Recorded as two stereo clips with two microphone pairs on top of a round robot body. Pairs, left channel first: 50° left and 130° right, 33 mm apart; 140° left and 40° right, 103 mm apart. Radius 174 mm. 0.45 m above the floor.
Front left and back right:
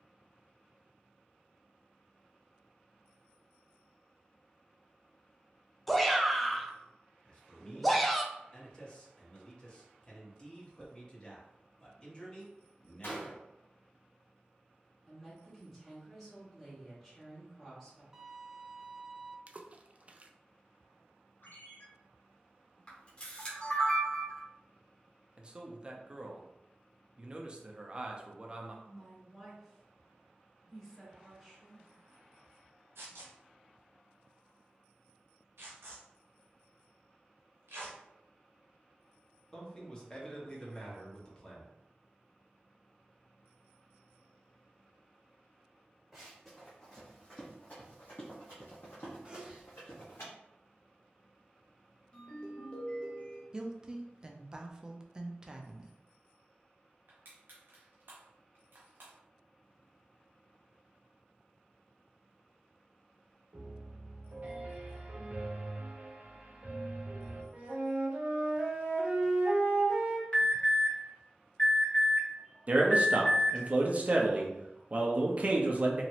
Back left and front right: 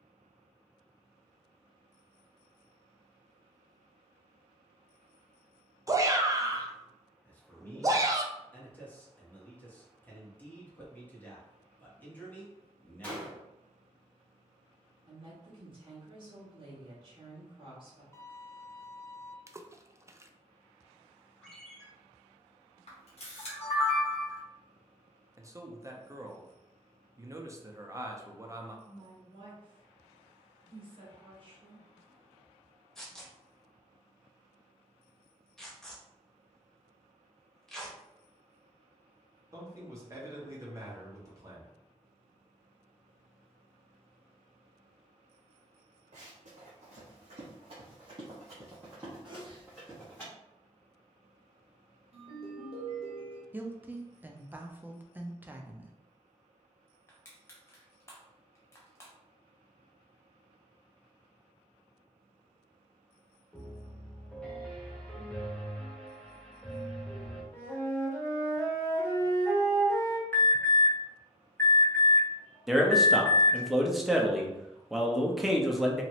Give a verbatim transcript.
Anytus and Miletus can indeed put me to death, but injure me, never. I met the cantankerous old lady at Charing Cross. And so with that girl, you noticed that her eyes were what I'm... A... My wife, he said harshly. Something was evidently the matter with the planet. Guilty and baffled antagonist. There it was stopped and floated steadily while a little cage was let down.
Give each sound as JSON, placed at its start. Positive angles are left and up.
{"t": 5.9, "sound": "a shout", "azimuth_deg": -30, "distance_m": 0.8}
{"t": 7.2, "sound": "a man speaking", "azimuth_deg": 75, "distance_m": 1.5}
{"t": 13.0, "sound": "a door slam", "azimuth_deg": 60, "distance_m": 1.8}
{"t": 15.1, "sound": "a woman speaking", "azimuth_deg": -35, "distance_m": 1.5}
{"t": 18.1, "sound": "a violin", "azimuth_deg": 160, "distance_m": 0.8}
{"t": 19.5, "sound": "a splash", "azimuth_deg": -90, "distance_m": 0.5}
{"t": 21.4, "sound": "a ringtone", "azimuth_deg": 50, "distance_m": 1.9}
{"t": 22.9, "sound": "a camera shutter", "azimuth_deg": 110, "distance_m": 1.4}
{"t": 25.4, "sound": "a man speaking", "azimuth_deg": -75, "distance_m": 0.8}
{"t": 28.9, "sound": "a woman speaking", "azimuth_deg": -30, "distance_m": 1.8}
{"t": 33.0, "sound": "tearing paper", "azimuth_deg": -135, "distance_m": 0.5}
{"t": 39.5, "sound": "a man speaking", "azimuth_deg": 0, "distance_m": 1.5}
{"t": 46.1, "sound": "running footsteps", "azimuth_deg": -40, "distance_m": 1.4}
{"t": 49.2, "sound": "a sneeze", "azimuth_deg": -65, "distance_m": 1.2}
{"t": 52.1, "sound": "a ringtone", "azimuth_deg": -10, "distance_m": 0.9}
{"t": 53.5, "sound": "a woman speaking", "azimuth_deg": -80, "distance_m": 0.7}
{"t": 57.1, "sound": "crushing", "azimuth_deg": -155, "distance_m": 0.5}
{"t": 63.5, "sound": "a piano", "azimuth_deg": -140, "distance_m": 1.5}
{"t": 67.5, "sound": "a flute", "azimuth_deg": -160, "distance_m": 1.4}
{"t": 70.3, "sound": "an alarm", "azimuth_deg": 75, "distance_m": 1.5}
{"t": 72.7, "sound": "a man speaking", "azimuth_deg": -125, "distance_m": 0.9}